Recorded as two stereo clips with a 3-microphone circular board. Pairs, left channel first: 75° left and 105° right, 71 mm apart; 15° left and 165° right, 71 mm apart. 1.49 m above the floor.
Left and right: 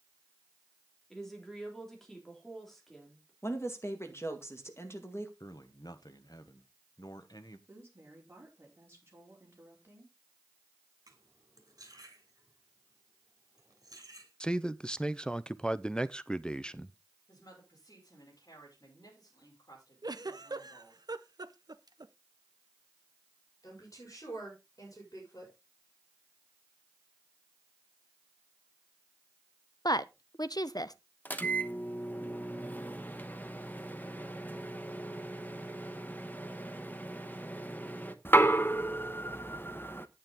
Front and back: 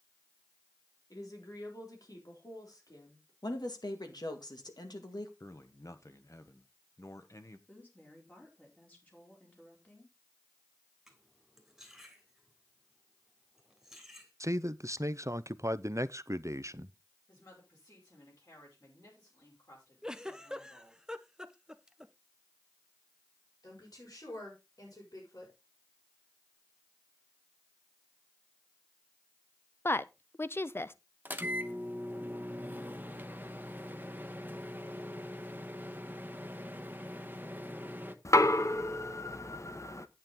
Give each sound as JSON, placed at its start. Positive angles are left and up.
{"t": 1.1, "sound": "a woman speaking", "azimuth_deg": -10, "distance_m": 3.5}
{"t": 3.4, "sound": "a woman speaking", "azimuth_deg": 25, "distance_m": 2.0}
{"t": 5.4, "sound": "a man speaking", "azimuth_deg": 55, "distance_m": 1.3}
{"t": 7.7, "sound": "a woman speaking", "azimuth_deg": -50, "distance_m": 4.5}
{"t": 11.1, "sound": "cutlery clinking", "azimuth_deg": -75, "distance_m": 3.5}
{"t": 14.4, "sound": "a man speaking", "azimuth_deg": 155, "distance_m": 0.5}
{"t": 17.3, "sound": "a woman speaking", "azimuth_deg": 45, "distance_m": 5.5}
{"t": 20.0, "sound": "a giggle", "azimuth_deg": -85, "distance_m": 0.6}
{"t": 23.6, "sound": "a woman speaking", "azimuth_deg": 40, "distance_m": 6.5}
{"t": 29.9, "sound": "a woman speaking", "azimuth_deg": 70, "distance_m": 0.7}
{"t": 31.2, "sound": "a microwave", "azimuth_deg": 135, "distance_m": 1.0}
{"t": 38.2, "sound": "knocking", "azimuth_deg": 30, "distance_m": 0.8}